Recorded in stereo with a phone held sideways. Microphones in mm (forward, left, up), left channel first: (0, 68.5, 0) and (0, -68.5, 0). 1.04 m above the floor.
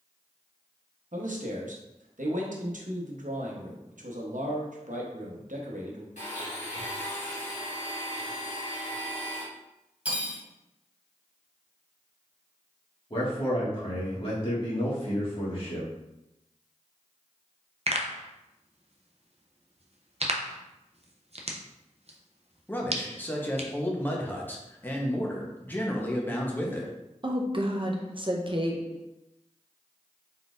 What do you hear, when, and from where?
1.1 s a man speaking: 80° right, 0.9 m
6.2 s a blender: 65° left (ahead or behind), 1.9 m
10.1 s cutlery clinking: 10° right (ahead or behind), 1.8 m
13.1 s a man speaking: 45° left (ahead or behind), 1.7 m
17.9 s a pop: 55° right (ahead or behind), 0.5 m
22.7 s a man speaking: 15° left (ahead or behind), 0.8 m
27.2 s a woman speaking: 40° right (ahead or behind), 0.7 m